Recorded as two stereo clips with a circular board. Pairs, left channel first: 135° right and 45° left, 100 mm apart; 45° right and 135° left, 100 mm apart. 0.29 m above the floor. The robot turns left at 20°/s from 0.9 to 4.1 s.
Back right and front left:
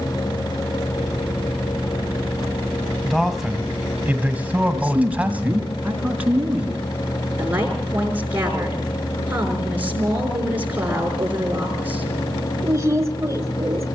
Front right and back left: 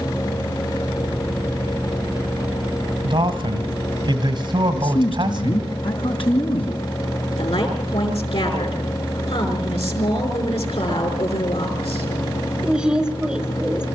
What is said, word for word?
Dolphin, you've been so about passing. Our cartoon. The light points gathered, hung in a small luminous cloud over the rocks. We have sweet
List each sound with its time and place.
3.0 s a man speaking: 140° left, 1.7 m; by 5.7 s 120° left, 1.7 m
4.7 s a man speaking: 30° right, 3 m
7.4 s a woman speaking: 25° right, 5 m
12.6 s a woman speaking: 60° left, 1.4 m